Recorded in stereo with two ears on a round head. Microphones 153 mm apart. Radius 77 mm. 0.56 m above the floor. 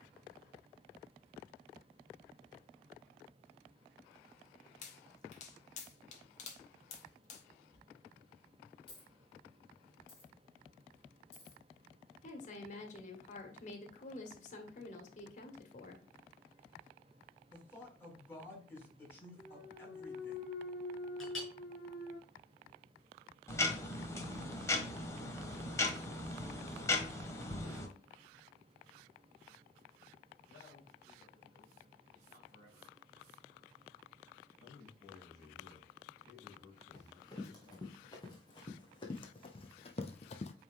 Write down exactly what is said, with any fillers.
Hence, I imagine, in part, may the coolness of some criminals be accounted for. The thought of God is the truth of everything.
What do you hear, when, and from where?
4.8 s a pop: 45° left (ahead or behind), 1.5 m
7.7 s a dropped coin: 35° left (ahead or behind), 3.5 m
12.2 s a woman speaking: 45° left (ahead or behind), 1.9 m
17.5 s a man speaking: 15° left (ahead or behind), 4 m
19.4 s a clunk: 55° left (ahead or behind), 1.5 m
21.2 s a clink: 5° left (ahead or behind), 4 m
23.5 s ticking: 20° left (ahead or behind), 1.4 m
30.5 s a man speaking: 30° left (ahead or behind), 4 m
34.6 s a man speaking: 25° left (ahead or behind), 4 m
36.9 s running footsteps: 25° left (ahead or behind), 3 m; by 40.5 s 40° left (ahead or behind), 0.7 m